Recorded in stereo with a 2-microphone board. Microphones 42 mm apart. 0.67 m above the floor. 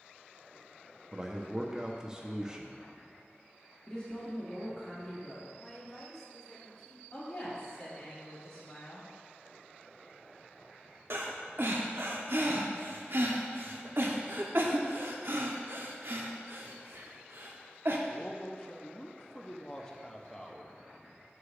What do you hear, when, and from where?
1.1 s a man speaking: 15° right (ahead or behind), 0.6 m
3.9 s a woman speaking: 20° left (ahead or behind), 1.5 m
5.6 s a woman speaking: 15° left (ahead or behind), 1.9 m
7.1 s a woman speaking: 20° left (ahead or behind), 2.5 m
11.1 s breathing: 60° right (ahead or behind), 0.7 m
18.1 s a man speaking: 15° left (ahead or behind), 0.6 m